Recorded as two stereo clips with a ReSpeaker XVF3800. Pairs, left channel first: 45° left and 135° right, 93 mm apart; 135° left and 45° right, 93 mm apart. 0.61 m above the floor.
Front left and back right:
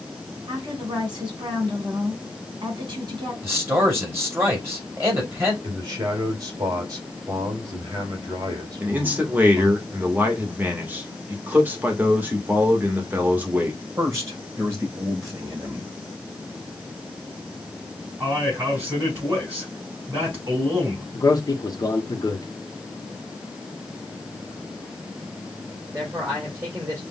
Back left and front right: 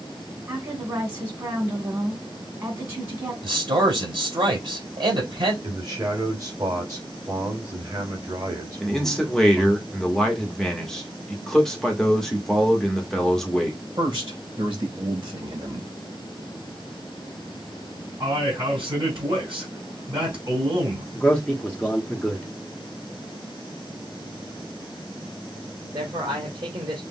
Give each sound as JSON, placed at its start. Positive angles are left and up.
{"t": 0.5, "sound": "a woman speaking", "azimuth_deg": -100, "distance_m": 2.5}
{"t": 3.4, "sound": "a man speaking", "azimuth_deg": -75, "distance_m": 2.5}
{"t": 5.6, "sound": "a man speaking", "azimuth_deg": -90, "distance_m": 2.0}
{"t": 8.8, "sound": "a man speaking", "azimuth_deg": -150, "distance_m": 1.1}
{"t": 14.0, "sound": "a man speaking", "azimuth_deg": -80, "distance_m": 3.0}
{"t": 18.2, "sound": "a man speaking", "azimuth_deg": -75, "distance_m": 3.5}
{"t": 21.1, "sound": "a man speaking", "azimuth_deg": 60, "distance_m": 0.8}
{"t": 25.9, "sound": "a man speaking", "azimuth_deg": -80, "distance_m": 2.5}